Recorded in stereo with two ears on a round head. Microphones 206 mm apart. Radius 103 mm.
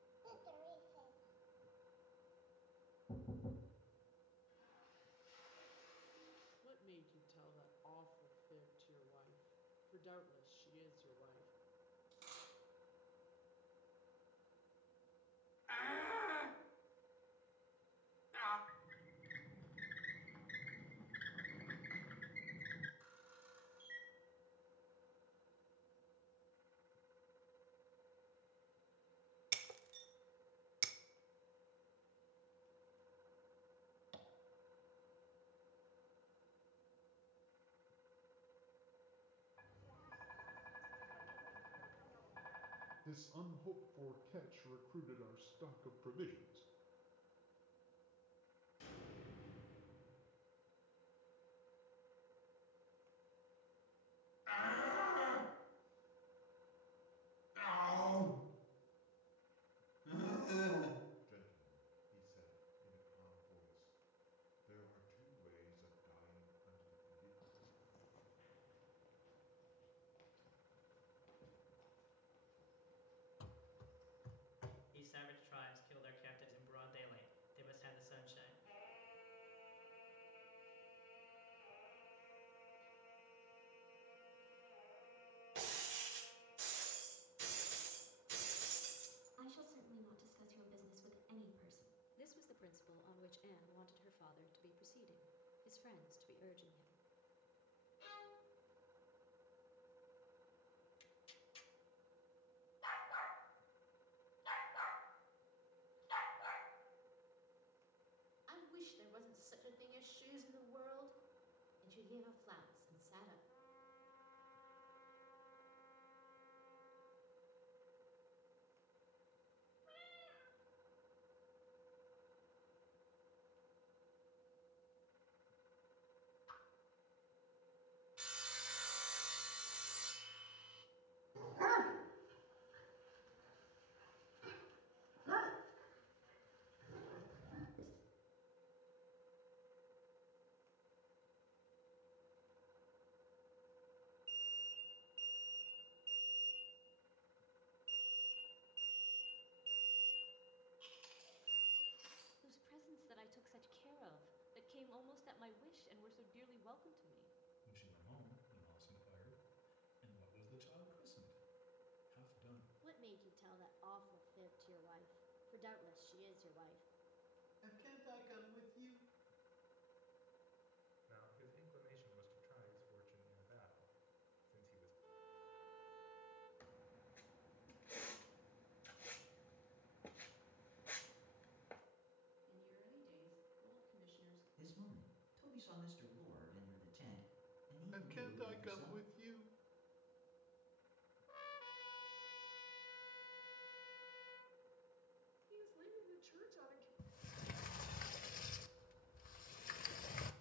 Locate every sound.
0.2 s a child speaking: 20° right (ahead or behind), 1.1 m
3.1 s knocking: 25° left (ahead or behind), 1.6 m
4.5 s a toilet flushing: 85° left, 8 m
6.6 s a woman speaking: 25° left (ahead or behind), 1.0 m
12.1 s a dropped coin: 50° right (ahead or behind), 5.5 m
15.7 s a shout: 10° left (ahead or behind), 1.8 m
18.7 s a squeak: 5° left (ahead or behind), 0.7 m
23.0 s a camera shutter: 10° right (ahead or behind), 4.5 m
29.5 s breaking glass: 45° right (ahead or behind), 0.6 m
34.1 s tapping: 55° right (ahead or behind), 1.5 m
39.6 s tapping: 15° left (ahead or behind), 1.9 m
43.0 s a man speaking: 20° right (ahead or behind), 1.1 m
48.8 s an explosion: 70° left (ahead or behind), 7.5 m
54.5 s a shout: 80° left, 5.5 m
61.3 s a man speaking: 55° left (ahead or behind), 2 m
67.4 s footsteps: 20° left (ahead or behind), 0.7 m; by 74.3 s 35° left (ahead or behind), 7.5 m
73.4 s running footsteps: 60° left (ahead or behind), 0.7 m
74.9 s a man speaking: 55° left (ahead or behind), 2.5 m
78.6 s singing: 70° left (ahead or behind), 6 m
85.5 s breaking glass: 60° right (ahead or behind), 7.5 m
89.4 s a woman speaking: 75° right (ahead or behind), 4.5 m
92.2 s a woman speaking: 40° left (ahead or behind), 1.1 m
98.0 s a violin: 50° left (ahead or behind), 1.2 m
101.0 s tearing paper: 25° left (ahead or behind), 0.9 m
102.8 s a dog barking: 20° left (ahead or behind), 7 m
108.5 s a woman speaking: 15° right (ahead or behind), 2.5 m
113.5 s a trumpet: 20° left (ahead or behind), 6.5 m
119.8 s a cat meowing: centre (ahead or behind), 4.5 m
126.5 s a whoosh: 20° left (ahead or behind), 1.6 m
128.2 s sawing: 5° right (ahead or behind), 1.0 m
131.3 s a dog barking: 80° right, 2.5 m
137.8 s writing: 80° right, 4.5 m
144.3 s an alarm: 20° right (ahead or behind), 2.5 m
150.8 s chewing: 5° right (ahead or behind), 3 m
152.4 s a woman speaking: centre (ahead or behind), 0.9 m
157.7 s a man speaking: 45° left (ahead or behind), 3 m
162.8 s a woman speaking: 25° right (ahead or behind), 0.9 m
167.6 s a man speaking: 20° right (ahead or behind), 6.5 m
171.1 s a man speaking: 55° right (ahead or behind), 2.5 m
175.0 s a violin: 25° right (ahead or behind), 0.9 m
176.6 s a squeak: 10° left (ahead or behind), 1.0 m
182.5 s a woman speaking: 75° right (ahead or behind), 8 m
184.6 s a man speaking: 50° right (ahead or behind), 3.5 m
187.9 s a man speaking: 5° right (ahead or behind), 1.5 m
191.3 s a trumpet: 20° left (ahead or behind), 0.5 m
195.5 s a woman speaking: 50° right (ahead or behind), 2 m
197.0 s a sliding door: 35° left (ahead or behind), 0.6 m